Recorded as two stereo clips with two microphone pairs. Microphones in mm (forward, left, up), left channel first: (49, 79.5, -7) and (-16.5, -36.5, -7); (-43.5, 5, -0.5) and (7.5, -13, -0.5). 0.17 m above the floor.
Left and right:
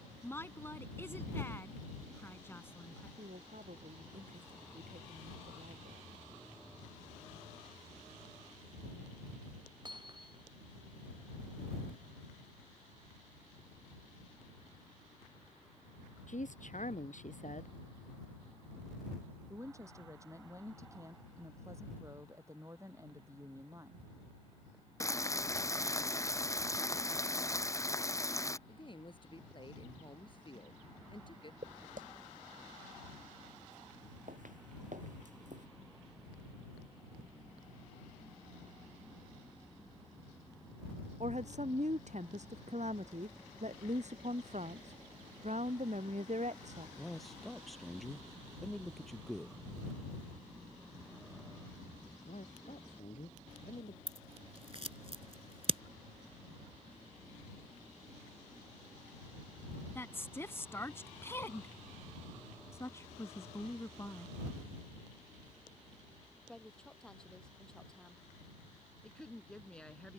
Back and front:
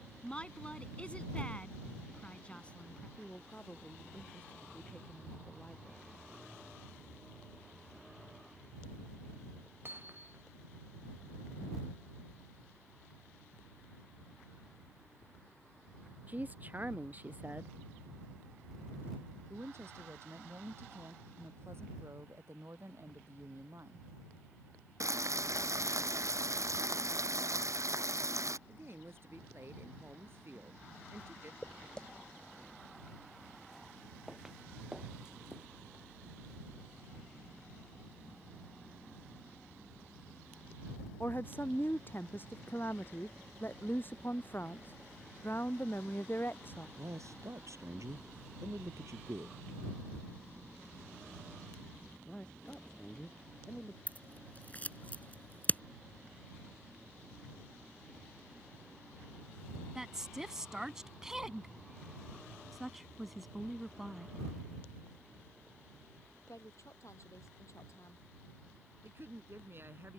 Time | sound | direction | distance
0.2 | a woman speaking | 115° left | ?
3.2 | a woman speaking | 130° right | ?
9.8 | hammering | 65° right | ?
16.3 | a woman speaking | 40° left | ?
19.5 | a woman speaking | 50° right | ?
25.0 | frying | 5° right | ?
28.7 | a woman speaking | 15° left | ?
31.6 | footsteps | 125° right | ?
41.2 | a woman speaking | 150° right | ?
47.0 | a man speaking | 30° right | ?
52.3 | a man speaking | 85° left | ?
54.1 | scissors | 150° right | ?
60.0 | a woman speaking | 45° left | ?
62.7 | a woman speaking | 70° left | ?
66.5 | a woman speaking | 145° left | ?
69.0 | a woman speaking | 20° right | ?